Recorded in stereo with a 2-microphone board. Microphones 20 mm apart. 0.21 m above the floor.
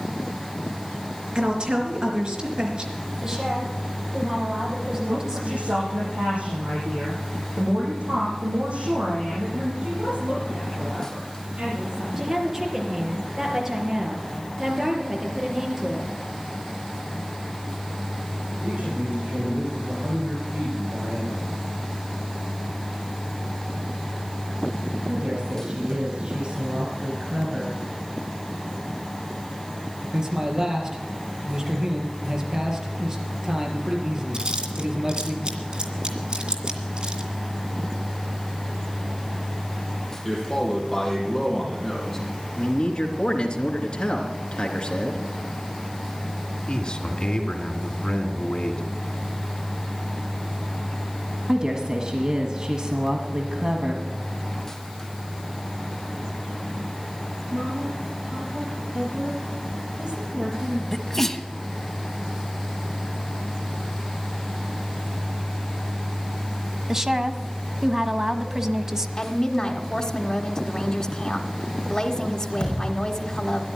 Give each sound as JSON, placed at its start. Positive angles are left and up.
{"t": 1.4, "sound": "a woman speaking", "side_deg": -45, "distance_m": 4.0}
{"t": 3.2, "sound": "a woman speaking", "side_deg": -25, "distance_m": 6.0}
{"t": 5.1, "sound": "a woman speaking", "side_deg": -80, "distance_m": 8.5}
{"t": 9.8, "sound": "a woman speaking", "side_deg": -60, "distance_m": 6.0}
{"t": 12.2, "sound": "a woman speaking", "side_deg": -20, "distance_m": 3.5}
{"t": 18.6, "sound": "a man speaking", "side_deg": -75, "distance_m": 4.5}
{"t": 25.1, "sound": "a woman speaking", "side_deg": -60, "distance_m": 2.5}
{"t": 30.1, "sound": "a man speaking", "side_deg": -30, "distance_m": 3.5}
{"t": 34.3, "sound": "chewing", "side_deg": -50, "distance_m": 2.0}
{"t": 40.2, "sound": "a man speaking", "side_deg": 10, "distance_m": 7.0}
{"t": 42.6, "sound": "a man speaking", "side_deg": 50, "distance_m": 3.0}
{"t": 46.7, "sound": "a man speaking", "side_deg": 50, "distance_m": 2.5}
{"t": 51.5, "sound": "a woman speaking", "side_deg": -35, "distance_m": 1.3}
{"t": 57.5, "sound": "a woman speaking", "side_deg": -50, "distance_m": 5.0}
{"t": 60.9, "sound": "a sneeze", "side_deg": 15, "distance_m": 1.1}
{"t": 66.9, "sound": "a woman speaking", "side_deg": -25, "distance_m": 1.2}
{"t": 69.2, "sound": "a woman speaking", "side_deg": 35, "distance_m": 1.4}
{"t": 72.6, "sound": "a thud", "side_deg": 40, "distance_m": 5.0}